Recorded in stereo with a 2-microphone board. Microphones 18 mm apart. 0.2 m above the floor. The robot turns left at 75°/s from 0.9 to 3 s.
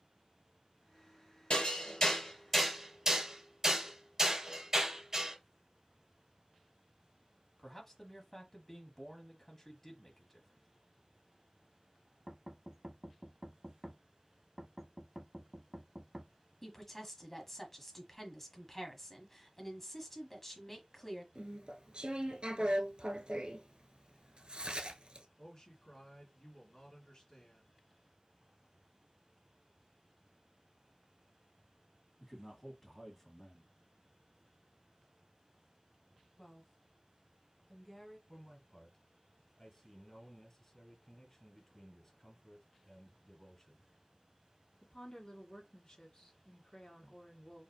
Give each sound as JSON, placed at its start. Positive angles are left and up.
{"t": 1.5, "sound": "hammering", "side_deg": 75, "distance_m": 2.5}
{"t": 7.6, "sound": "a man speaking", "side_deg": 5, "distance_m": 1.0}
{"t": 12.3, "sound": "knocking", "side_deg": -30, "distance_m": 0.8}
{"t": 16.6, "sound": "a woman speaking", "side_deg": 15, "distance_m": 1.1}
{"t": 21.4, "sound": "chewing", "side_deg": -75, "distance_m": 0.6}
{"t": 25.4, "sound": "a man speaking", "side_deg": 40, "distance_m": 2.0}
{"t": 32.2, "sound": "a man speaking", "side_deg": 5, "distance_m": 1.7}
{"t": 36.4, "sound": "a woman speaking", "side_deg": 20, "distance_m": 1.6}
{"t": 38.3, "sound": "a man speaking", "side_deg": 15, "distance_m": 1.5}
{"t": 44.8, "sound": "a woman speaking", "side_deg": 40, "distance_m": 1.6}